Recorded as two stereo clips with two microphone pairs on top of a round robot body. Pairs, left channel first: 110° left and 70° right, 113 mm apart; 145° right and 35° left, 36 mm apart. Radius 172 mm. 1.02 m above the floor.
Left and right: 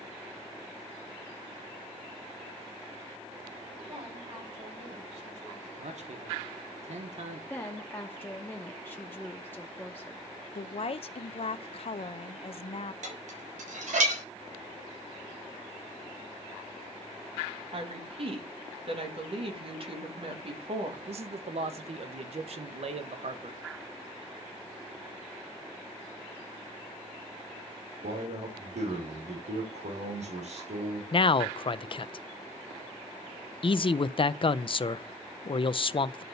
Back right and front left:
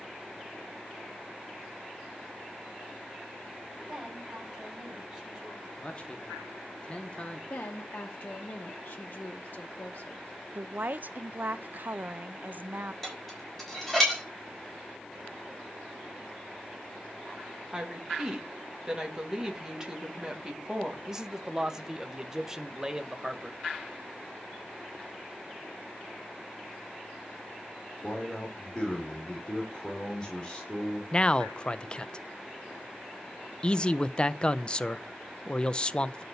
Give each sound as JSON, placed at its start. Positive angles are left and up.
{"t": 3.9, "sound": "a woman speaking", "azimuth_deg": -35, "distance_m": 8.0}
{"t": 5.8, "sound": "a man speaking", "azimuth_deg": -80, "distance_m": 1.2}
{"t": 7.5, "sound": "a woman speaking", "azimuth_deg": 180, "distance_m": 0.9}
{"t": 10.6, "sound": "a woman speaking", "azimuth_deg": 75, "distance_m": 0.6}
{"t": 13.0, "sound": "dishes clattering", "azimuth_deg": -55, "distance_m": 4.5}
{"t": 17.7, "sound": "a woman speaking", "azimuth_deg": -30, "distance_m": 2.5}
{"t": 21.1, "sound": "a man speaking", "azimuth_deg": -35, "distance_m": 0.9}
{"t": 28.0, "sound": "a man speaking", "azimuth_deg": -60, "distance_m": 2.5}
{"t": 31.1, "sound": "a man speaking", "azimuth_deg": 150, "distance_m": 0.5}